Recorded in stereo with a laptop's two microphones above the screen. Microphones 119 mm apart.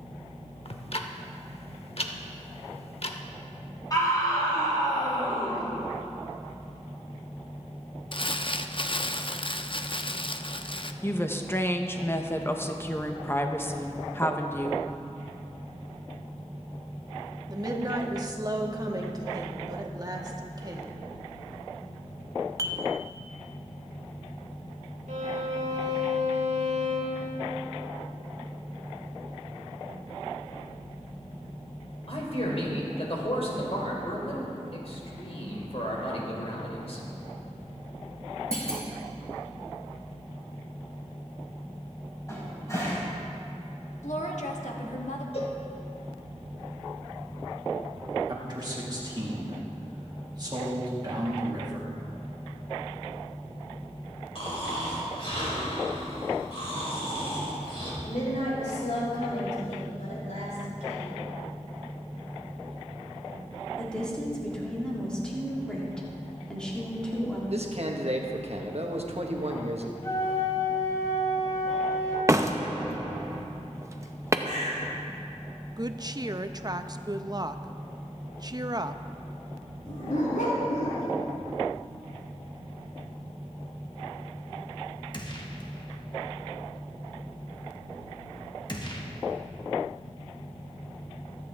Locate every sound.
0.7 s ticking: 55° left (ahead or behind), 0.8 m
3.9 s a scream: 30° left (ahead or behind), 3 m
8.1 s crumpling: 45° left (ahead or behind), 0.6 m
11.0 s a woman speaking: 20° left (ahead or behind), 0.8 m
17.5 s a woman speaking: 30° right (ahead or behind), 1.7 m
22.6 s dishes clattering: 25° right (ahead or behind), 1.1 m
25.1 s a violin: 80° right, 1.8 m
32.1 s a man speaking: 55° left (ahead or behind), 3 m
38.5 s a clunk: 5° left (ahead or behind), 4.5 m
42.3 s a cupboard door: 25° left (ahead or behind), 4.5 m
44.0 s a woman speaking: 75° left (ahead or behind), 1.6 m
45.3 s a cowbell: 55° left (ahead or behind), 1.5 m
48.3 s a man speaking: 35° right (ahead or behind), 2 m
54.4 s snoring: 50° left (ahead or behind), 4 m
58.0 s a woman speaking: 80° left, 5.5 m
63.8 s a woman speaking: 5° left (ahead or behind), 2 m
67.5 s a man speaking: 60° right (ahead or behind), 1.2 m
70.0 s a flute: 25° left (ahead or behind), 3 m
72.3 s a door slam: 25° right (ahead or behind), 0.5 m
74.4 s a bird: 75° left (ahead or behind), 4 m
75.8 s a woman speaking: 35° right (ahead or behind), 0.6 m
79.8 s a dog barking: 85° left, 4.5 m
85.1 s a gunshot: 40° left (ahead or behind), 1.4 m